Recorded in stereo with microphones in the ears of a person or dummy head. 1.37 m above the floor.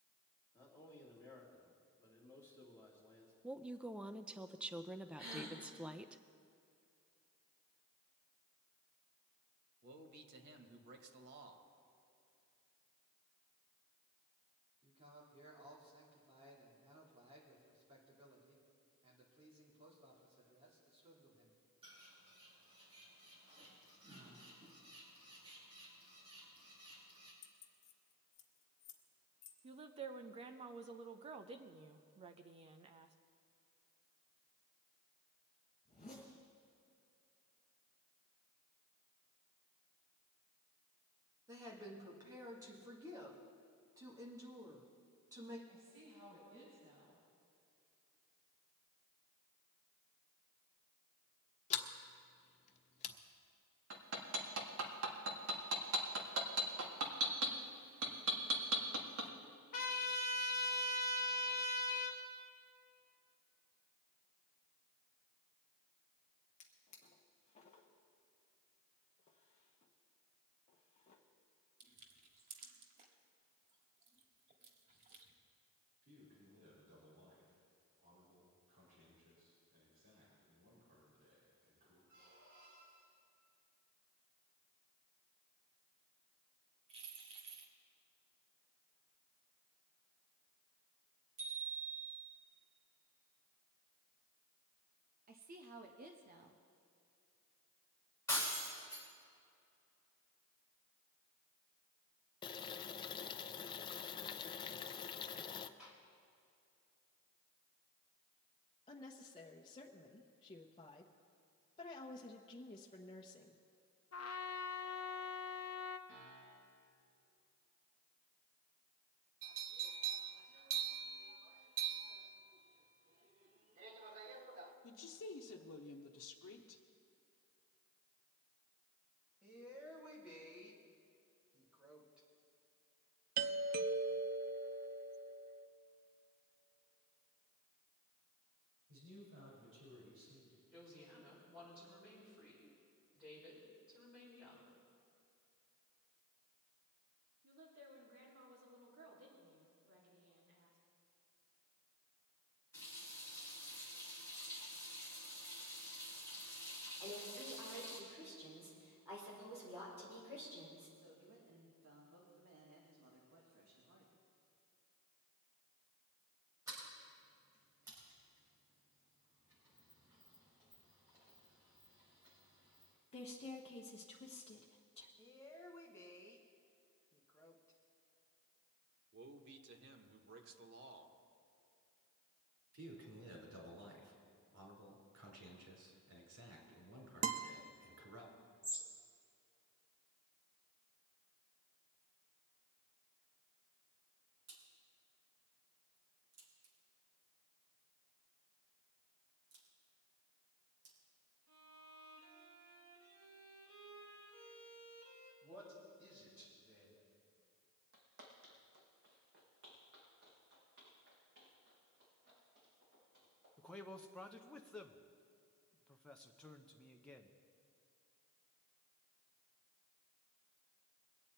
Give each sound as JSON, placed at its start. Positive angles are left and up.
{"t": 0.5, "sound": "a man speaking", "side_deg": 15, "distance_m": 2.5}
{"t": 3.4, "sound": "a woman speaking", "side_deg": -5, "distance_m": 0.6}
{"t": 5.2, "sound": "a gasp", "side_deg": -5, "distance_m": 2.5}
{"t": 9.8, "sound": "a man speaking", "side_deg": -60, "distance_m": 1.8}
{"t": 14.8, "sound": "a man speaking", "side_deg": -25, "distance_m": 3.0}
{"t": 21.8, "sound": "a bird", "side_deg": -25, "distance_m": 3.5}
{"t": 27.4, "sound": "keys jangling", "side_deg": 60, "distance_m": 1.2}
{"t": 29.6, "sound": "a woman speaking", "side_deg": -30, "distance_m": 0.5}
{"t": 35.9, "sound": "a zipper", "side_deg": 30, "distance_m": 4.0}
{"t": 41.5, "sound": "a woman speaking", "side_deg": -15, "distance_m": 2.0}
{"t": 45.7, "sound": "a woman speaking", "side_deg": -20, "distance_m": 5.5}
{"t": 51.7, "sound": "a sliding door", "side_deg": 40, "distance_m": 1.2}
{"t": 53.9, "sound": "hammering", "side_deg": -70, "distance_m": 1.6}
{"t": 59.7, "sound": "a trumpet", "side_deg": 40, "distance_m": 1.1}
{"t": 66.6, "sound": "a drawer", "side_deg": 30, "distance_m": 1.0}
{"t": 71.8, "sound": "crushing", "side_deg": -45, "distance_m": 1.6}
{"t": 76.0, "sound": "a man speaking", "side_deg": -40, "distance_m": 5.5}
{"t": 82.1, "sound": "a squeak", "side_deg": -60, "distance_m": 2.5}
{"t": 86.9, "sound": "keys jangling", "side_deg": -25, "distance_m": 0.8}
{"t": 91.4, "sound": "a bicycle bell", "side_deg": -35, "distance_m": 5.5}
{"t": 95.3, "sound": "a woman speaking", "side_deg": -40, "distance_m": 0.7}
{"t": 98.3, "sound": "breaking glass", "side_deg": 15, "distance_m": 3.0}
{"t": 102.4, "sound": "boiling", "side_deg": 25, "distance_m": 0.6}
{"t": 105.8, "sound": "a gunshot", "side_deg": 0, "distance_m": 1.6}
{"t": 108.9, "sound": "a woman speaking", "side_deg": 25, "distance_m": 0.9}
{"t": 114.1, "sound": "a trumpet", "side_deg": 75, "distance_m": 0.8}
{"t": 116.1, "sound": "a piano", "side_deg": -65, "distance_m": 4.5}
{"t": 119.4, "sound": "a bell", "side_deg": -45, "distance_m": 1.4}
{"t": 124.8, "sound": "a woman speaking", "side_deg": 70, "distance_m": 1.1}
{"t": 129.4, "sound": "a woman speaking", "side_deg": -5, "distance_m": 2.0}
{"t": 133.4, "sound": "a doorbell", "side_deg": -45, "distance_m": 0.6}
{"t": 138.9, "sound": "a man speaking", "side_deg": -80, "distance_m": 5.0}
{"t": 140.7, "sound": "a woman speaking", "side_deg": -5, "distance_m": 5.5}
{"t": 147.4, "sound": "a woman speaking", "side_deg": -55, "distance_m": 2.5}
{"t": 152.7, "sound": "a running tap", "side_deg": 15, "distance_m": 2.5}
{"t": 157.0, "sound": "a woman speaking", "side_deg": -10, "distance_m": 5.0}
{"t": 161.0, "sound": "a man speaking", "side_deg": -75, "distance_m": 2.5}
{"t": 166.7, "sound": "a sliding door", "side_deg": -15, "distance_m": 6.0}
{"t": 173.1, "sound": "a woman speaking", "side_deg": 30, "distance_m": 1.4}
{"t": 175.2, "sound": "a woman speaking", "side_deg": 15, "distance_m": 1.4}
{"t": 179.1, "sound": "a man speaking", "side_deg": -65, "distance_m": 1.6}
{"t": 182.7, "sound": "a man speaking", "side_deg": -90, "distance_m": 4.5}
{"t": 187.2, "sound": "a guitar", "side_deg": -35, "distance_m": 0.6}
{"t": 188.6, "sound": "a bird", "side_deg": -5, "distance_m": 1.5}
{"t": 194.5, "sound": "a crack", "side_deg": -55, "distance_m": 3.5}
{"t": 201.5, "sound": "a violin", "side_deg": -80, "distance_m": 2.0}
{"t": 205.4, "sound": "a man speaking", "side_deg": -10, "distance_m": 5.5}
{"t": 207.9, "sound": "footsteps", "side_deg": -55, "distance_m": 2.5}
{"t": 213.6, "sound": "a man speaking", "side_deg": 5, "distance_m": 0.8}